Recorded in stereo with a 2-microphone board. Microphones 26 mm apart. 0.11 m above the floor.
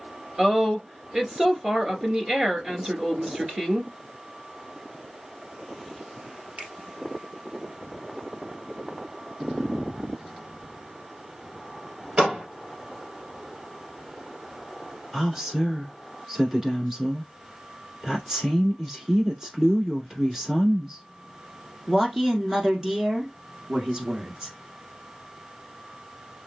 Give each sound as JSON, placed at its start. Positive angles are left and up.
{"t": 0.4, "sound": "a woman speaking", "side_deg": -35, "distance_m": 1.5}
{"t": 6.6, "sound": "a finger snap", "side_deg": -60, "distance_m": 3.0}
{"t": 12.2, "sound": "a door slam", "side_deg": -40, "distance_m": 1.8}
{"t": 15.1, "sound": "a woman speaking", "side_deg": -20, "distance_m": 1.7}
{"t": 21.9, "sound": "a man speaking", "side_deg": -25, "distance_m": 1.1}